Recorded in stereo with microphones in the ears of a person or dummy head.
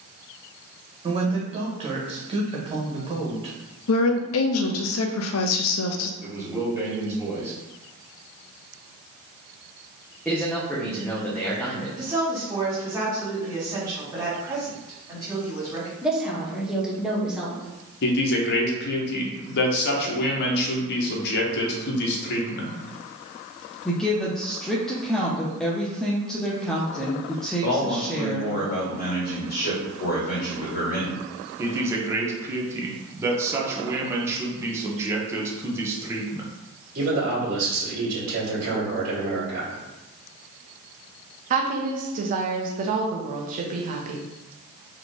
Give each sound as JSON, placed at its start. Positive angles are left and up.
{"t": 1.0, "sound": "a man speaking", "side_deg": -30, "distance_m": 1.4}
{"t": 3.9, "sound": "a woman speaking", "side_deg": 80, "distance_m": 0.6}
{"t": 6.2, "sound": "a man speaking", "side_deg": -10, "distance_m": 1.8}
{"t": 10.2, "sound": "a man speaking", "side_deg": 10, "distance_m": 0.8}
{"t": 12.0, "sound": "a woman speaking", "side_deg": -15, "distance_m": 1.9}
{"t": 16.0, "sound": "a woman speaking", "side_deg": -5, "distance_m": 1.2}
{"t": 18.0, "sound": "a woman speaking", "side_deg": 60, "distance_m": 1.1}
{"t": 23.9, "sound": "a woman speaking", "side_deg": 5, "distance_m": 0.7}
{"t": 27.6, "sound": "a man speaking", "side_deg": 55, "distance_m": 1.6}
{"t": 31.6, "sound": "a woman speaking", "side_deg": -15, "distance_m": 1.2}
{"t": 37.0, "sound": "a man speaking", "side_deg": -60, "distance_m": 2.0}
{"t": 41.5, "sound": "a woman speaking", "side_deg": -40, "distance_m": 0.7}